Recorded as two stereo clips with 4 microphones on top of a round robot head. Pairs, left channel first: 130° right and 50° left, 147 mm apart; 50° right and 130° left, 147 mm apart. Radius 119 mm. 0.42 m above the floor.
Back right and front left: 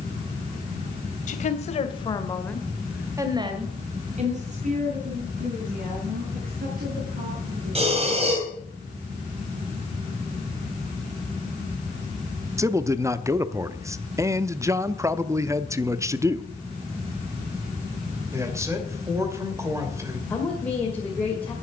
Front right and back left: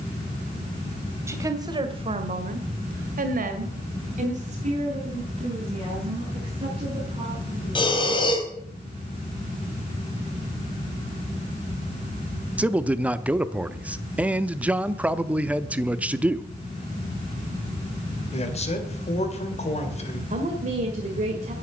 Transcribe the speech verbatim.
She considered for a moment, and then, in a spirit of enthusiasm, accepted the proposition. Sybil did not go to parties, and John probably had too much to do. That's it. Forward from Corinth. Come with me into the great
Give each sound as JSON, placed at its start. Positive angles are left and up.
{"t": 1.3, "sound": "a woman speaking", "azimuth_deg": -160, "distance_m": 2.5}
{"t": 7.8, "sound": "breathing", "azimuth_deg": 5, "distance_m": 2.5}
{"t": 12.6, "sound": "a man speaking", "azimuth_deg": 65, "distance_m": 0.8}
{"t": 18.3, "sound": "a man speaking", "azimuth_deg": -15, "distance_m": 2.5}
{"t": 20.3, "sound": "a woman speaking", "azimuth_deg": 155, "distance_m": 2.5}